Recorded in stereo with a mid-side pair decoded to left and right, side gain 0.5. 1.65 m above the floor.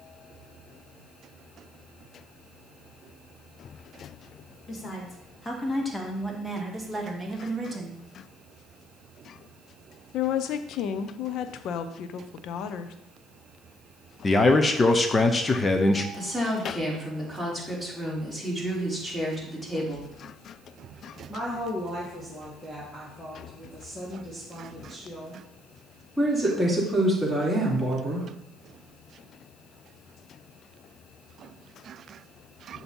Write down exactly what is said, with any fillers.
Besides, how can I tell in what manner this letter may have been written? There was a king who had twelve beautiful daughters. The Irish girl scratched her head and... A sound came from the conscript's room as he drew his chair to the table. My whole life was like that, I thought, with a sudden despondent chill. Where is it they suppose that I am, Barbara?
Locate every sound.
4.7 s a woman speaking: 30° left, 1.9 m; by 8.0 s 40° right, 2 m
10.1 s a woman speaking: 70° left, 0.6 m
14.2 s a man speaking: 25° left, 0.7 m
16.1 s a woman speaking: 5° left, 2.5 m
21.3 s a woman speaking: straight ahead, 1.7 m
26.2 s a woman speaking: 5° right, 3 m